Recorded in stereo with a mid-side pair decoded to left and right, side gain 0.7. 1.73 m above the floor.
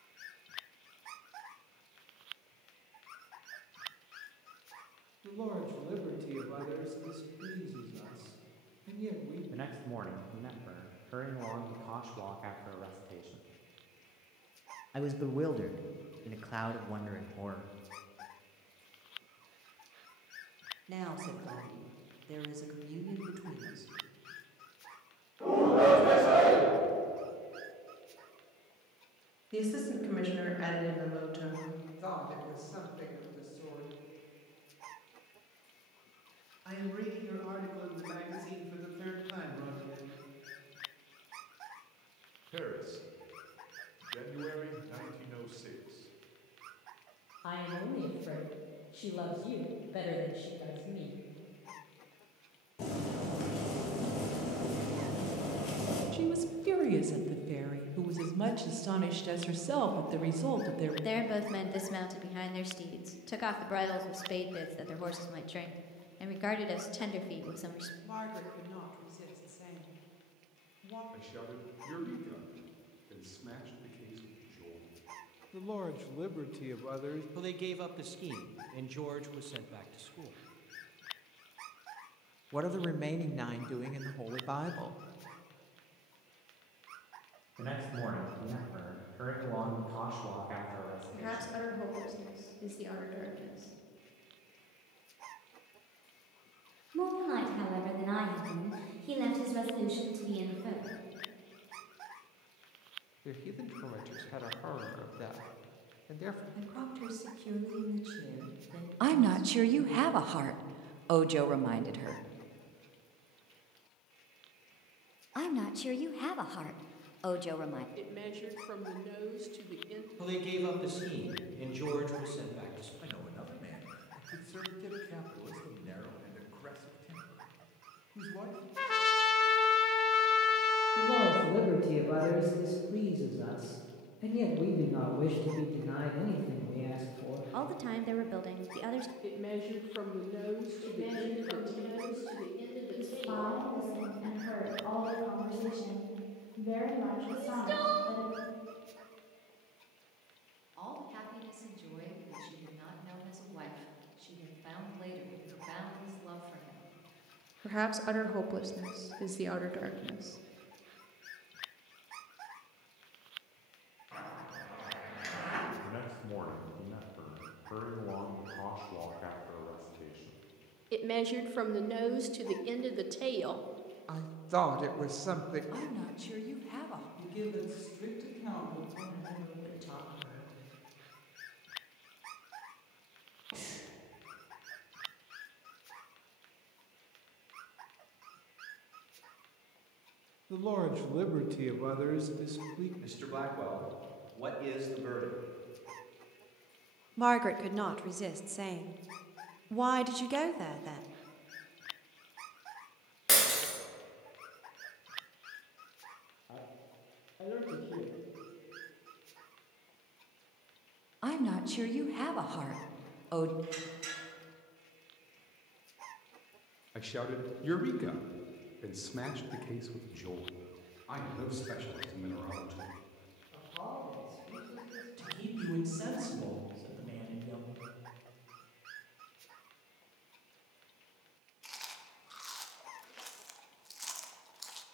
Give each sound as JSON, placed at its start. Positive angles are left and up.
{"t": 5.2, "sound": "a man speaking", "azimuth_deg": -40, "distance_m": 1.9}
{"t": 9.5, "sound": "a man speaking", "azimuth_deg": -45, "distance_m": 0.7}
{"t": 14.9, "sound": "a man speaking", "azimuth_deg": 0, "distance_m": 0.6}
{"t": 20.9, "sound": "a woman speaking", "azimuth_deg": -50, "distance_m": 1.2}
{"t": 25.4, "sound": "a shout", "azimuth_deg": 10, "distance_m": 3.0}
{"t": 29.5, "sound": "a woman speaking", "azimuth_deg": 0, "distance_m": 2.5}
{"t": 31.6, "sound": "a woman speaking", "azimuth_deg": 35, "distance_m": 3.5}
{"t": 36.6, "sound": "a man speaking", "azimuth_deg": -30, "distance_m": 3.0}
{"t": 42.5, "sound": "a man speaking", "azimuth_deg": -45, "distance_m": 1.6}
{"t": 47.4, "sound": "a woman speaking", "azimuth_deg": 70, "distance_m": 1.0}
{"t": 52.8, "sound": "boiling", "azimuth_deg": 55, "distance_m": 2.5}
{"t": 56.1, "sound": "a woman speaking", "azimuth_deg": -45, "distance_m": 1.1}
{"t": 61.0, "sound": "a woman speaking", "azimuth_deg": 35, "distance_m": 0.9}
{"t": 68.0, "sound": "a woman speaking", "azimuth_deg": 65, "distance_m": 1.5}
{"t": 71.1, "sound": "a man speaking", "azimuth_deg": -15, "distance_m": 2.0}
{"t": 75.5, "sound": "a man speaking", "azimuth_deg": 15, "distance_m": 0.6}
{"t": 77.3, "sound": "a man speaking", "azimuth_deg": -45, "distance_m": 0.7}
{"t": 82.5, "sound": "a woman speaking", "azimuth_deg": -5, "distance_m": 0.6}
{"t": 87.6, "sound": "a man speaking", "azimuth_deg": -30, "distance_m": 1.8}
{"t": 91.1, "sound": "a woman speaking", "azimuth_deg": 45, "distance_m": 1.9}
{"t": 96.9, "sound": "a woman speaking", "azimuth_deg": -35, "distance_m": 1.5}
{"t": 103.2, "sound": "a man speaking", "azimuth_deg": 55, "distance_m": 0.9}
{"t": 106.5, "sound": "a woman speaking", "azimuth_deg": -55, "distance_m": 1.4}
{"t": 109.0, "sound": "a woman speaking", "azimuth_deg": -60, "distance_m": 0.5}
{"t": 115.3, "sound": "a woman speaking", "azimuth_deg": 25, "distance_m": 0.6}
{"t": 118.0, "sound": "a woman speaking", "azimuth_deg": -40, "distance_m": 0.9}
{"t": 120.2, "sound": "a man speaking", "azimuth_deg": -5, "distance_m": 2.0}
{"t": 123.0, "sound": "a man speaking", "azimuth_deg": 20, "distance_m": 1.6}
{"t": 128.8, "sound": "a trumpet", "azimuth_deg": 35, "distance_m": 0.9}
{"t": 131.0, "sound": "a man speaking", "azimuth_deg": 45, "distance_m": 1.2}
{"t": 137.5, "sound": "a woman speaking", "azimuth_deg": -60, "distance_m": 0.6}
{"t": 139.2, "sound": "a woman speaking", "azimuth_deg": 15, "distance_m": 0.8}
{"t": 140.8, "sound": "a woman speaking", "azimuth_deg": 35, "distance_m": 1.8}
{"t": 143.0, "sound": "a woman speaking", "azimuth_deg": 55, "distance_m": 2.5}
{"t": 147.3, "sound": "crying", "azimuth_deg": -60, "distance_m": 1.0}
{"t": 150.8, "sound": "a woman speaking", "azimuth_deg": -35, "distance_m": 2.5}
{"t": 157.6, "sound": "a woman speaking", "azimuth_deg": -15, "distance_m": 0.8}
{"t": 164.1, "sound": "a zipper", "azimuth_deg": 5, "distance_m": 3.0}
{"t": 165.8, "sound": "a man speaking", "azimuth_deg": 65, "distance_m": 0.8}
{"t": 170.9, "sound": "a woman speaking", "azimuth_deg": -40, "distance_m": 0.8}
{"t": 174.1, "sound": "a woman speaking", "azimuth_deg": -35, "distance_m": 0.9}
{"t": 175.7, "sound": "a woman speaking", "azimuth_deg": 15, "distance_m": 1.2}
{"t": 177.2, "sound": "a woman speaking", "azimuth_deg": 45, "distance_m": 3.0}
{"t": 178.9, "sound": "a woman speaking", "azimuth_deg": 55, "distance_m": 1.7}
{"t": 183.5, "sound": "breathing", "azimuth_deg": -20, "distance_m": 3.0}
{"t": 190.5, "sound": "a man speaking", "azimuth_deg": -60, "distance_m": 0.8}
{"t": 193.0, "sound": "a man speaking", "azimuth_deg": -45, "distance_m": 2.0}
{"t": 197.2, "sound": "a woman speaking", "azimuth_deg": -15, "distance_m": 0.6}
{"t": 203.3, "sound": "breaking glass", "azimuth_deg": 15, "distance_m": 3.0}
{"t": 206.5, "sound": "a man speaking", "azimuth_deg": 65, "distance_m": 1.0}
{"t": 211.2, "sound": "a woman speaking", "azimuth_deg": 0, "distance_m": 1.0}
{"t": 213.6, "sound": "a squeak", "azimuth_deg": -60, "distance_m": 1.8}
{"t": 216.9, "sound": "a man speaking", "azimuth_deg": 15, "distance_m": 1.1}
{"t": 221.1, "sound": "a man speaking", "azimuth_deg": 20, "distance_m": 2.0}
{"t": 223.5, "sound": "a man speaking", "azimuth_deg": 30, "distance_m": 2.0}
{"t": 225.2, "sound": "a man speaking", "azimuth_deg": -40, "distance_m": 3.0}
{"t": 231.6, "sound": "chewing", "azimuth_deg": 0, "distance_m": 0.8}